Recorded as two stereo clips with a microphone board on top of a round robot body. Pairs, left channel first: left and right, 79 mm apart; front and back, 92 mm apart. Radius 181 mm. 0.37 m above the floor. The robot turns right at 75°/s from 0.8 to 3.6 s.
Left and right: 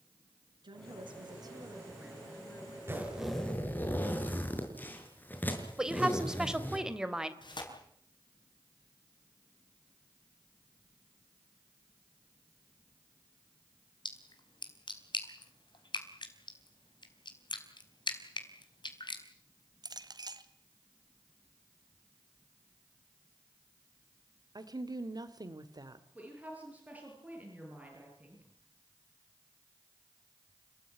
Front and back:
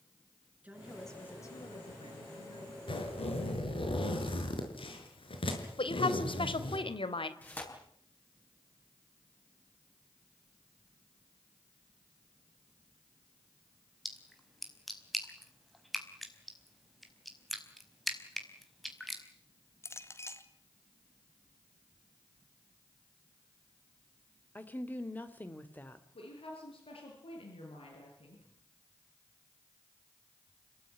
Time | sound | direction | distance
0.6 | a woman speaking | 105° right | 7 m
2.9 | a zipper | 30° right | 6 m
5.8 | a woman speaking | 10° right | 3 m
7.4 | tearing paper | 70° left | 9 m
14.1 | a splash | 90° left | 5 m
19.8 | a clink | 60° right | 2.5 m
24.6 | a woman speaking | 70° right | 2.5 m
26.1 | a woman speaking | 20° right | 9 m